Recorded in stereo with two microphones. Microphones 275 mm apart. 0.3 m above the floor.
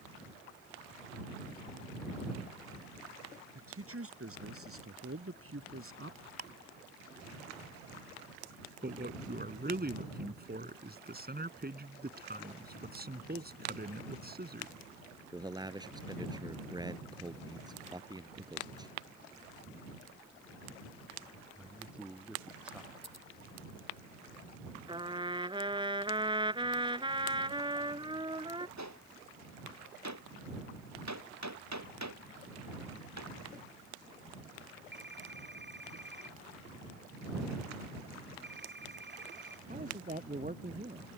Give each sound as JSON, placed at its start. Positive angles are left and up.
{"t": 3.5, "sound": "a man speaking", "side_deg": -55}
{"t": 6.4, "sound": "ticking", "side_deg": -70}
{"t": 8.8, "sound": "a man speaking", "side_deg": -35}
{"t": 15.3, "sound": "a man speaking", "side_deg": -15}
{"t": 21.6, "sound": "a man speaking", "side_deg": -5}
{"t": 23.0, "sound": "scissors", "side_deg": -75}
{"t": 24.9, "sound": "a trumpet", "side_deg": -15}
{"t": 28.8, "sound": "a gunshot", "side_deg": -80}
{"t": 34.9, "sound": "a phone ringing", "side_deg": -40}
{"t": 39.7, "sound": "a man speaking", "side_deg": -30}